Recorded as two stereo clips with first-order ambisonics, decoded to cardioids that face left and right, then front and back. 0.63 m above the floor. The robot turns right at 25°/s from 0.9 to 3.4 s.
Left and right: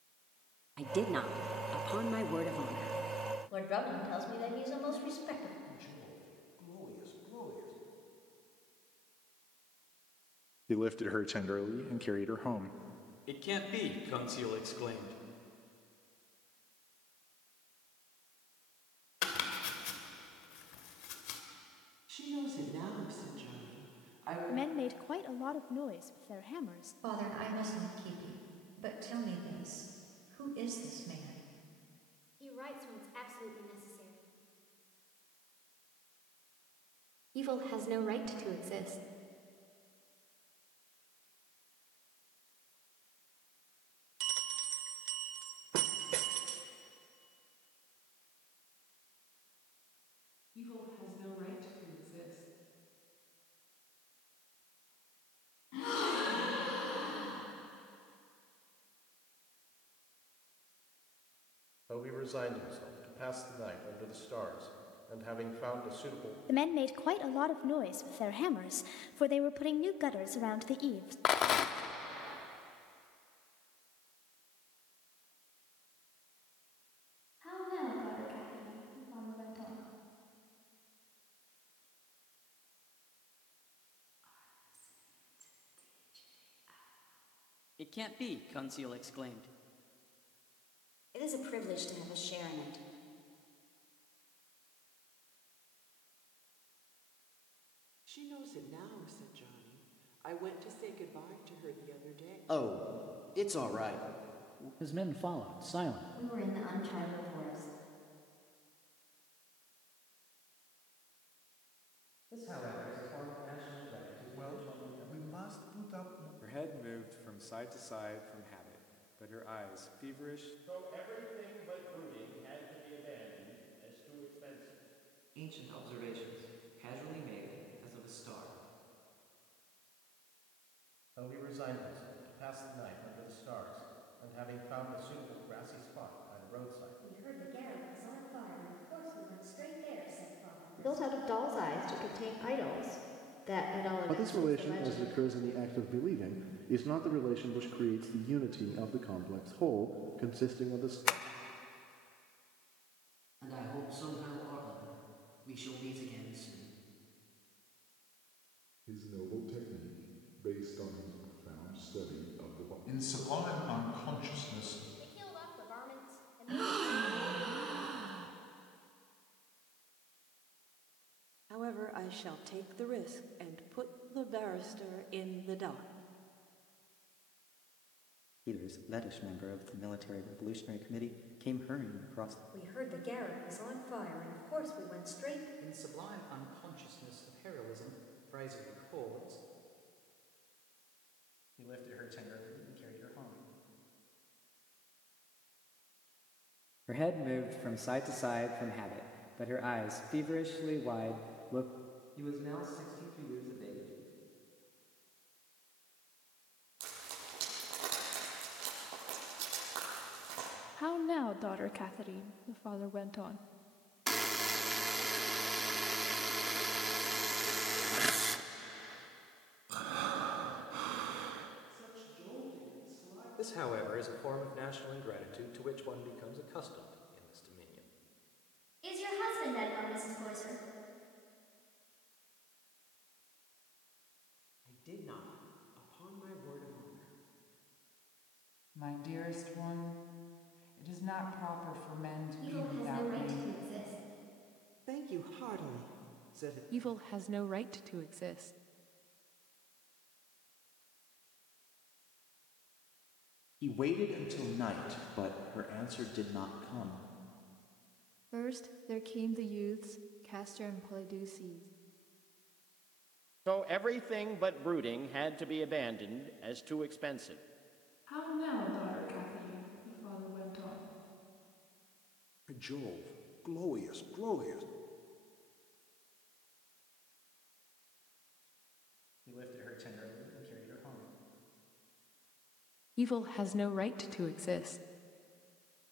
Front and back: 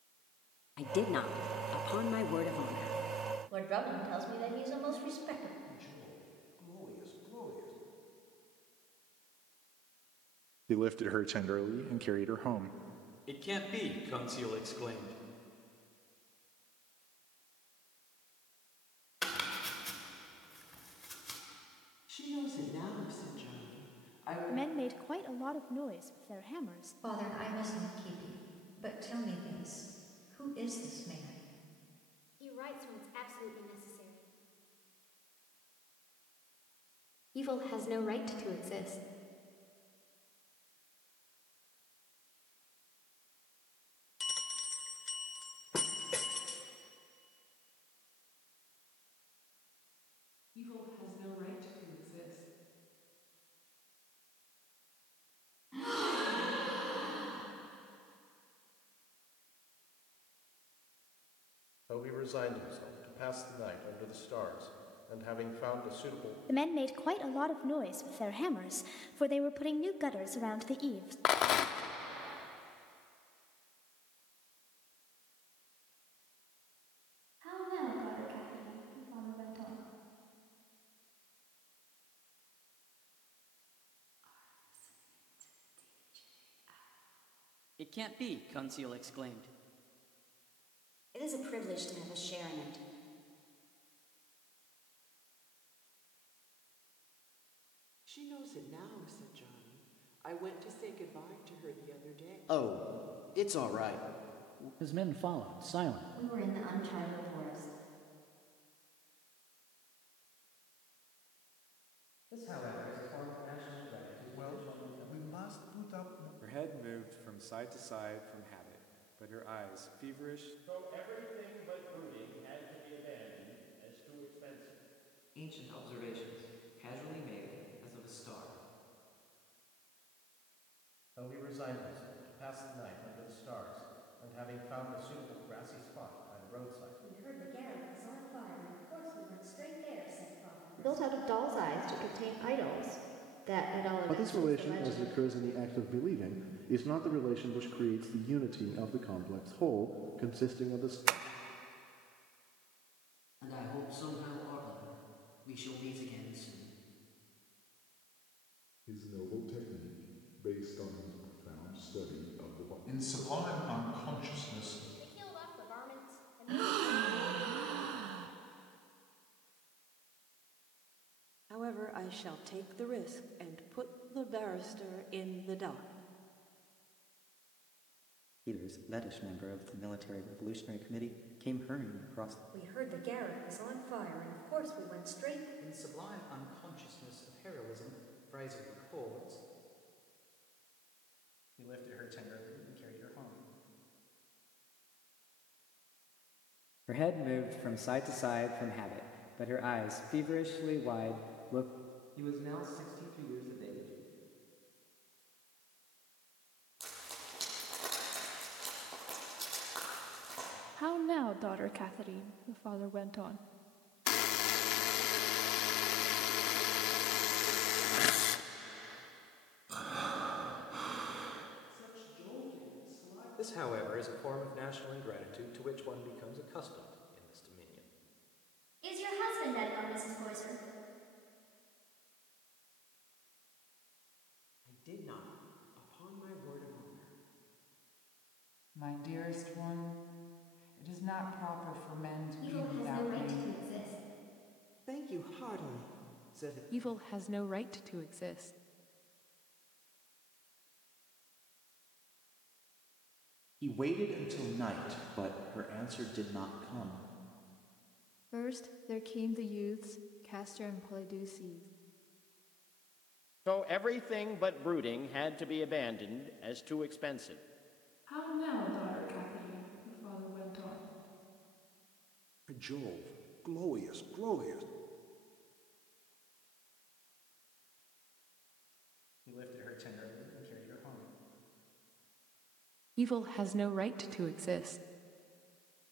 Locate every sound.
0.8 s a woman speaking: 30° right, 1.0 m; by 2.9 s 20° left, 1.0 m
3.5 s a woman speaking: 140° left, 3.5 m
5.7 s a man speaking: 70° left, 4.5 m
10.7 s a man speaking: 170° left, 0.7 m
13.3 s a man speaking: 75° left, 2.5 m
19.2 s chopping: 85° left, 2.5 m
22.1 s a woman speaking: 50° right, 6 m
24.5 s a woman speaking: 85° left, 0.6 m
27.0 s a woman speaking: 95° right, 3 m
32.4 s a woman speaking: 5° left, 3 m
37.4 s a woman speaking: 65° right, 1.9 m
44.2 s a bell: 75° right, 1.1 m
50.5 s a woman speaking: 35° left, 8 m
55.7 s a gasp: 90° left, 6 m
61.9 s a man speaking: 5° right, 2.5 m
66.5 s a woman speaking: 80° left, 0.7 m
71.2 s a rattle: 40° left, 0.8 m
77.4 s a woman speaking: 170° left, 4.5 m
84.2 s whispering: 170° right, 6 m
87.8 s a man speaking: 150° left, 0.9 m
91.1 s a woman speaking: 85° left, 2.5 m
98.1 s a woman speaking: 115° right, 2.5 m
102.5 s a man speaking: 10° left, 1.4 m
104.8 s a man speaking: 170° right, 0.7 m
106.2 s a woman speaking: 165° left, 6.5 m
112.3 s a man speaking: 10° left, 4.5 m
114.3 s a man speaking: straight ahead, 3 m
116.4 s a man speaking: 165° left, 1.4 m
120.7 s a man speaking: 165° right, 3.5 m
125.3 s a man speaking: 60° right, 6 m
131.2 s a man speaking: 95° right, 3 m
137.0 s a woman speaking: 100° right, 4 m
140.8 s a woman speaking: 155° left, 1.7 m
144.1 s a man speaking: 130° right, 1.0 m
151.1 s tapping: 140° left, 0.7 m
153.4 s a man speaking: 15° right, 5 m
158.9 s a man speaking: 45° right, 2.5 m
162.9 s a man speaking: 75° left, 4.5 m
165.0 s a woman speaking: 35° left, 3 m
166.5 s a gasp: 155° right, 1.8 m
171.5 s a woman speaking: 120° right, 1.3 m
178.5 s a man speaking: 90° left, 1.2 m
182.5 s a woman speaking: 165° left, 3 m
185.6 s a man speaking: 85° right, 2 m
191.6 s a man speaking: 40° left, 3.5 m
196.9 s a man speaking: 5° left, 1.0 m
202.2 s a man speaking: 175° right, 5.5 m
206.8 s frying: 100° right, 7.5 m
210.8 s a woman speaking: 155° left, 0.7 m
214.1 s a buzzer: 10° right, 0.7 m
219.7 s breathing: 105° right, 1.8 m
221.7 s a woman speaking: 15° right, 8 m
223.4 s a man speaking: 55° left, 2 m
228.8 s a woman speaking: 170° right, 6 m
234.7 s a woman speaking: 25° left, 3 m
238.8 s a woman speaking: 45° left, 3.5 m
242.4 s a woman speaking: 20° right, 6.5 m
244.9 s a man speaking: 95° right, 1.5 m
246.7 s a woman speaking: 80° right, 0.6 m
253.6 s a man speaking: 100° left, 1.6 m
258.3 s a woman speaking: 50° right, 0.9 m
263.5 s a man speaking: 40° right, 0.6 m
268.1 s a woman speaking: 45° left, 6.5 m
272.5 s a man speaking: 150° left, 1.2 m
279.3 s a man speaking: 15° left, 3.5 m
283.0 s a woman speaking: 140° left, 0.7 m